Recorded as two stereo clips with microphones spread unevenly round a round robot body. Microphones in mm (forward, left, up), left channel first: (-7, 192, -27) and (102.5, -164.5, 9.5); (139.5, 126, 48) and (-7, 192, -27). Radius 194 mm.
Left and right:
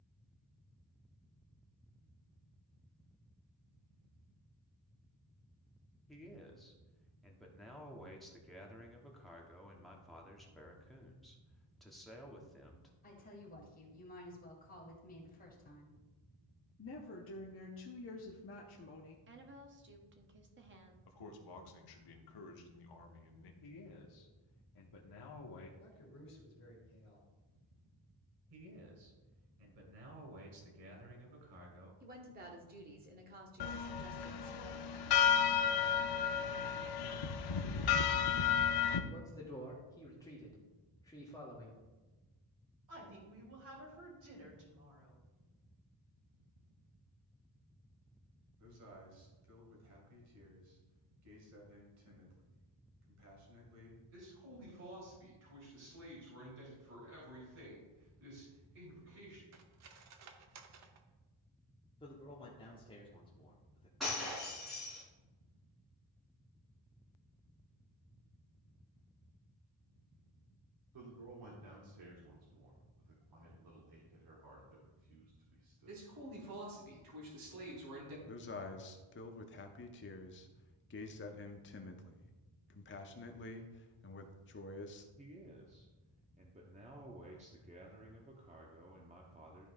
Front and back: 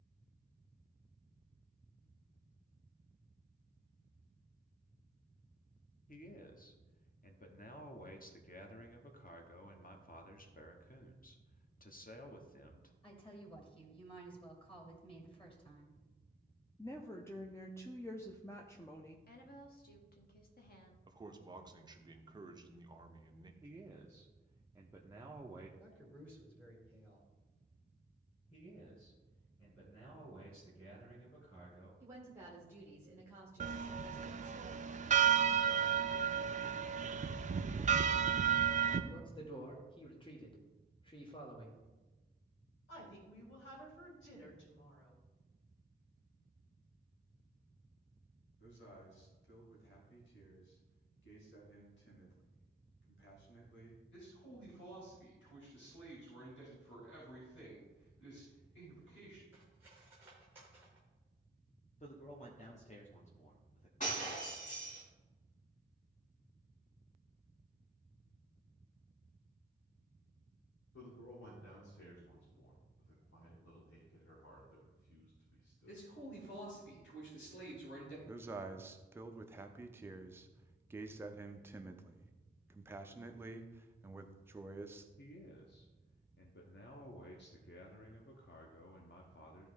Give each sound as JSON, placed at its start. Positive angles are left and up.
{"t": 6.1, "sound": "a man speaking", "azimuth_deg": 25, "distance_m": 1.3}
{"t": 13.0, "sound": "a woman speaking", "azimuth_deg": 40, "distance_m": 2.5}
{"t": 16.8, "sound": "a woman speaking", "azimuth_deg": 70, "distance_m": 0.8}
{"t": 19.3, "sound": "a woman speaking", "azimuth_deg": -40, "distance_m": 1.0}
{"t": 21.1, "sound": "a man speaking", "azimuth_deg": 110, "distance_m": 1.1}
{"t": 23.6, "sound": "a man speaking", "azimuth_deg": 100, "distance_m": 0.9}
{"t": 25.8, "sound": "a man speaking", "azimuth_deg": 50, "distance_m": 2.5}
{"t": 28.5, "sound": "a man speaking", "azimuth_deg": -105, "distance_m": 3.0}
{"t": 32.0, "sound": "a woman speaking", "azimuth_deg": -140, "distance_m": 1.1}
{"t": 33.6, "sound": "a bell", "azimuth_deg": 135, "distance_m": 0.6}
{"t": 39.1, "sound": "a man speaking", "azimuth_deg": 55, "distance_m": 1.3}
{"t": 42.9, "sound": "a woman speaking", "azimuth_deg": -30, "distance_m": 3.5}
{"t": 48.6, "sound": "a man speaking", "azimuth_deg": -25, "distance_m": 3.0}
{"t": 54.1, "sound": "a man speaking", "azimuth_deg": -25, "distance_m": 4.0}
{"t": 59.5, "sound": "cutlery clinking", "azimuth_deg": -125, "distance_m": 0.6}
{"t": 62.0, "sound": "a man speaking", "azimuth_deg": 35, "distance_m": 1.2}
{"t": 64.0, "sound": "breaking glass", "azimuth_deg": 15, "distance_m": 3.0}
{"t": 70.9, "sound": "a man speaking", "azimuth_deg": -40, "distance_m": 1.6}
{"t": 75.9, "sound": "a man speaking", "azimuth_deg": -40, "distance_m": 4.0}
{"t": 78.3, "sound": "a man speaking", "azimuth_deg": 135, "distance_m": 0.6}
{"t": 85.2, "sound": "a man speaking", "azimuth_deg": 0, "distance_m": 0.9}